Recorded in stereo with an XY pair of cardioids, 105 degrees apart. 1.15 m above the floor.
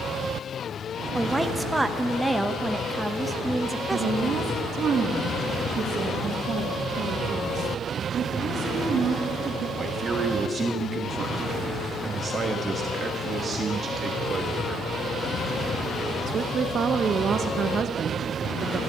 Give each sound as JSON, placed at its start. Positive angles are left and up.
{"t": 1.1, "sound": "a woman speaking", "azimuth_deg": -10, "distance_m": 0.9}
{"t": 3.9, "sound": "a woman speaking", "azimuth_deg": -50, "distance_m": 2.0}
{"t": 9.8, "sound": "a man speaking", "azimuth_deg": -35, "distance_m": 1.4}
{"t": 16.3, "sound": "a woman speaking", "azimuth_deg": -50, "distance_m": 0.8}